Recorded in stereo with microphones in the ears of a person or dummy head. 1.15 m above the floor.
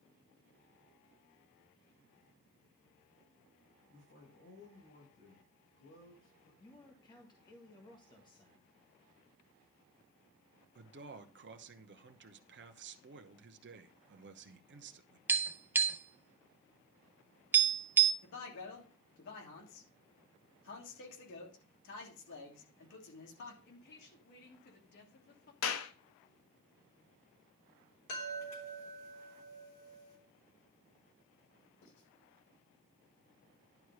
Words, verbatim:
You find all you wanted. Clothes. You are Count Ilya Rostov's son. A dog crossing the hunter's path spoiled his day, unless he instantly... Goodbye, Gretel. Goodbye, Hans. Hans takes the goat, ties its legs, and puts it in his pocket. Impatient waiting for the death of the father.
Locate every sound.
3.9 s a man speaking: 70° left (ahead or behind), 6 m
6.6 s a man speaking: 20° left (ahead or behind), 1.7 m
10.8 s a man speaking: 55° right (ahead or behind), 0.9 m
15.3 s tapping: 10° right (ahead or behind), 0.6 m
18.2 s a man speaking: 65° left (ahead or behind), 3 m
23.6 s a woman speaking: 55° left (ahead or behind), 2.5 m
25.6 s a clap: 85° left, 1.0 m
28.1 s a chime: 50° left (ahead or behind), 3.5 m
31.8 s writing: 75° left (ahead or behind), 4 m